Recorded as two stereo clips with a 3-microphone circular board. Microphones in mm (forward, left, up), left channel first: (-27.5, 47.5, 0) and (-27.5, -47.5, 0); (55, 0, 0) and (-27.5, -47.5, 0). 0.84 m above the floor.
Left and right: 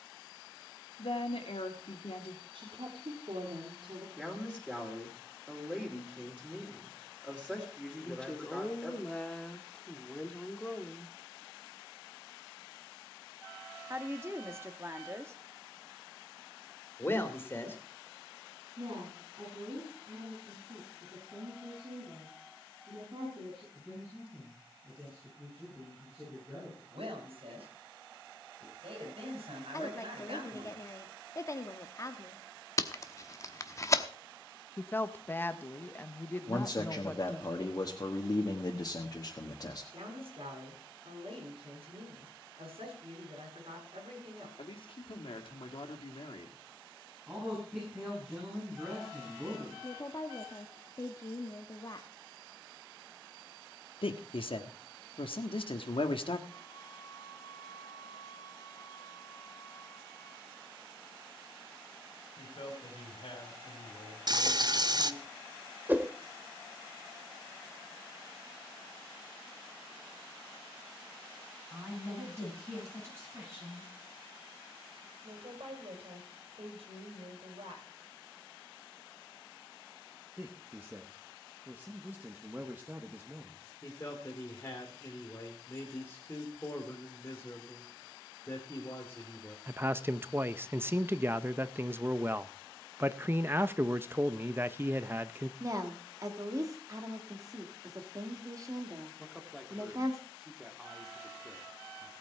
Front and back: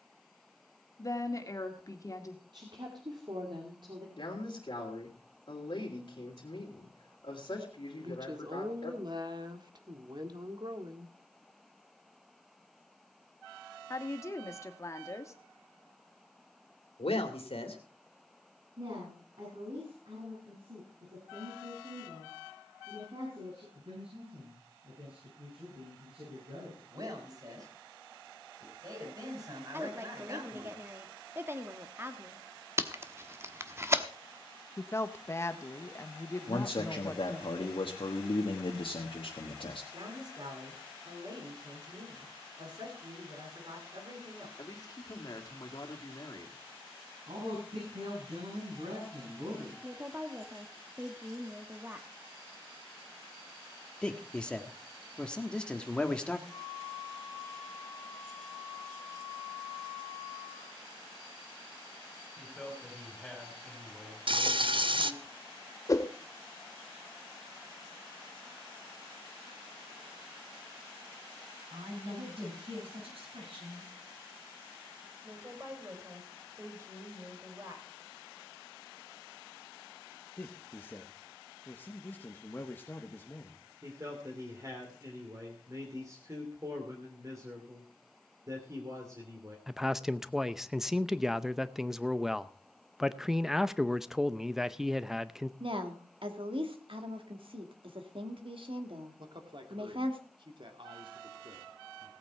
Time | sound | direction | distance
1.0 | a woman speaking | 80° left | 2 m
2.5 | a woman speaking | 115° right | 2.5 m
4.2 | a man speaking | 5° right | 3 m
8.0 | a woman speaking | 170° left | 1.6 m
13.9 | a woman speaking | 30° right | 1.4 m
17.0 | a man speaking | 25° left | 2.5 m
18.8 | a woman speaking | 130° right | 7.5 m
23.8 | a man speaking | 160° right | 8.5 m
26.9 | a man speaking | 105° right | 6 m
29.7 | a woman speaking | 145° left | 1.3 m
32.8 | tape being pulled | 145° left | 1.0 m
34.8 | a woman speaking | 50° left | 0.9 m
36.5 | a man speaking | 45° left | 1.4 m
39.9 | a man speaking | 115° right | 8 m
44.6 | a man speaking | 70° left | 2 m
47.3 | a man speaking | 160° right | 8 m
49.8 | a woman speaking | 140° left | 1.1 m
54.0 | a man speaking | 110° left | 1.4 m
56.5 | a flute | 175° right | 5 m
62.4 | a man speaking | 110° left | 4 m
64.3 | frying | 130° right | 0.8 m
65.9 | a whoosh | 20° right | 0.9 m
71.7 | a woman speaking | 155° right | 7.5 m
75.2 | a woman speaking | 90° right | 4.5 m
80.4 | a man speaking | 30° right | 1.2 m
83.8 | a man speaking | 155° left | 2.5 m
89.7 | a man speaking | 75° right | 0.6 m
95.6 | a woman speaking | 140° right | 2 m
99.2 | a man speaking | 175° right | 2.5 m